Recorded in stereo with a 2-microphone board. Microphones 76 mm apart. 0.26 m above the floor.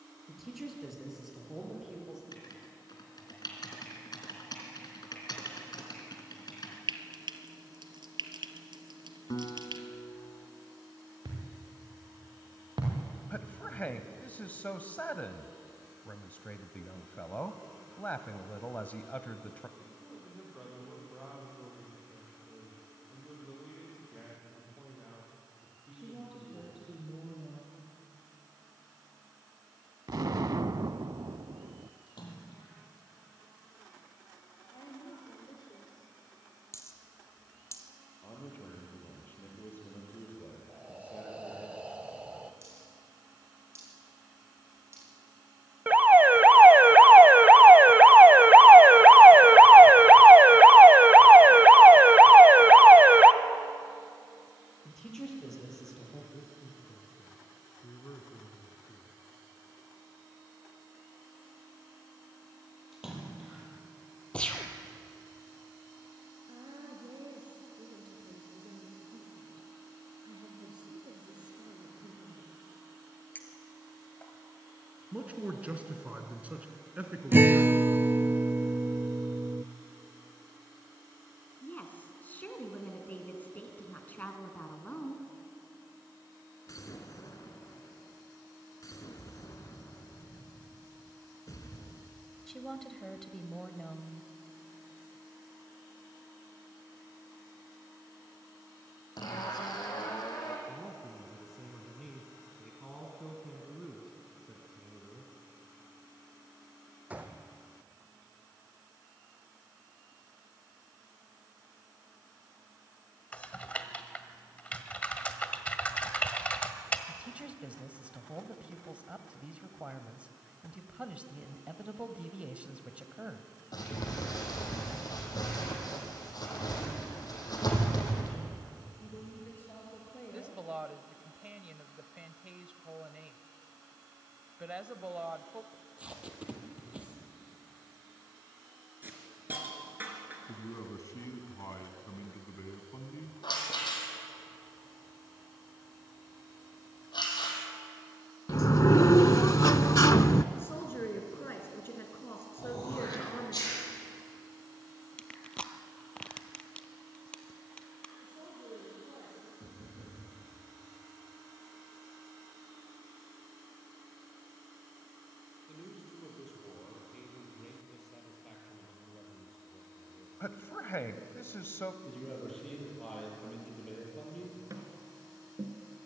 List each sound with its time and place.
0.3 s a man speaking: centre (ahead or behind), 6 m; by 2.2 s 5° right (ahead or behind), 8 m
2.3 s writing: 60° left (ahead or behind), 3.5 m
6.9 s frying: 85° right, 1.6 m
9.3 s a guitar: 55° left (ahead or behind), 1.9 m
11.2 s a thud: 80° right, 6.5 m
13.3 s a man speaking: 20° left (ahead or behind), 1.1 m
19.8 s a man speaking: 5° right (ahead or behind), 9 m
25.9 s a woman speaking: 10° right (ahead or behind), 4.5 m
30.1 s an explosion: 60° right (ahead or behind), 0.5 m
32.1 s a splash: 65° left (ahead or behind), 5.5 m
34.7 s a woman speaking: 60° left (ahead or behind), 7 m
36.7 s a dropped coin: 40° left (ahead or behind), 2 m
38.2 s a man speaking: 25° left (ahead or behind), 5.5 m
40.7 s breathing: 15° right (ahead or behind), 1.5 m
42.6 s a dropped coin: 35° right (ahead or behind), 9.5 m
45.9 s an alarm: 25° right (ahead or behind), 0.8 m
54.9 s a man speaking: 5° left (ahead or behind), 7.5 m
56.3 s a man speaking: 45° left (ahead or behind), 2.5 m
62.9 s a splash: 10° right (ahead or behind), 6.5 m
64.3 s a gunshot: 15° left (ahead or behind), 2.5 m
66.5 s a woman speaking: 75° right (ahead or behind), 5 m
73.3 s a clink: 20° left (ahead or behind), 2.5 m
75.1 s a man speaking: 20° right (ahead or behind), 3 m
77.3 s a guitar: 30° right (ahead or behind), 0.8 m
81.6 s a woman speaking: 20° left (ahead or behind), 3 m
86.7 s an explosion: 50° left (ahead or behind), 2 m
92.5 s a woman speaking: 5° left (ahead or behind), 1.6 m
99.2 s a zipper: 65° left (ahead or behind), 5.5 m
100.7 s a man speaking: centre (ahead or behind), 2.5 m
107.1 s a gunshot: 20° right (ahead or behind), 2 m
113.3 s typing on a keyboard: 15° left (ahead or behind), 1.6 m
117.1 s a man speaking: 20° right (ahead or behind), 1.5 m
123.7 s crumpling: 55° left (ahead or behind), 5.5 m
129.0 s a woman speaking: 25° left (ahead or behind), 5.5 m
130.3 s a woman speaking: 15° right (ahead or behind), 0.9 m
135.7 s tape being pulled: 15° right (ahead or behind), 3.5 m
139.0 s a hiss: 25° right (ahead or behind), 4 m
140.5 s a man speaking: 45° left (ahead or behind), 2.5 m
143.4 s a rattle: 80° left, 4.5 m
148.5 s a sliding door: 50° left (ahead or behind), 0.6 m
150.5 s a woman speaking: 30° left (ahead or behind), 3.5 m
152.6 s throat clearing: 60° left (ahead or behind), 8.5 m
155.2 s crushing: 15° left (ahead or behind), 1.2 m
158.2 s a woman speaking: 75° right (ahead or behind), 8 m
159.6 s knocking: 65° right (ahead or behind), 7 m
165.7 s a man speaking: 5° left (ahead or behind), 6 m
170.4 s a man speaking: 30° left (ahead or behind), 1.2 m
172.0 s a man speaking: 10° left (ahead or behind), 8.5 m
174.7 s tapping: 45° right (ahead or behind), 2.5 m